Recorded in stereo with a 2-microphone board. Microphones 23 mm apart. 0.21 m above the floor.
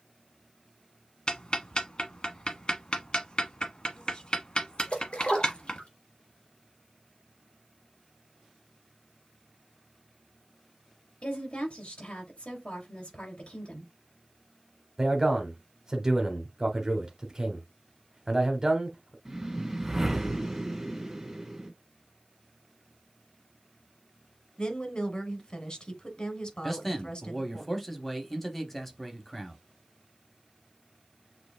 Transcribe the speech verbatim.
It is an advantage to have it so far from this part of the kingdom. They are gone, said Duinan, Gawker Druid, to the king, and I have done... Then when Milburg had finished, he put down his bottle Just then, and thrust a warrior forced his way into the exasperated crowd.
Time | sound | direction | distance
1.3 | ticking | 45° left (ahead or behind) | 0.8 m
4.8 | a splash | 70° left (ahead or behind) | 3.5 m
11.2 | a woman speaking | 70° left (ahead or behind) | 3 m
15.0 | a man speaking | 20° right (ahead or behind) | 1.0 m
19.2 | a whoosh | 5° right (ahead or behind) | 2 m
24.6 | a woman speaking | 45° left (ahead or behind) | 1.5 m
26.6 | a man speaking | 15° left (ahead or behind) | 1.0 m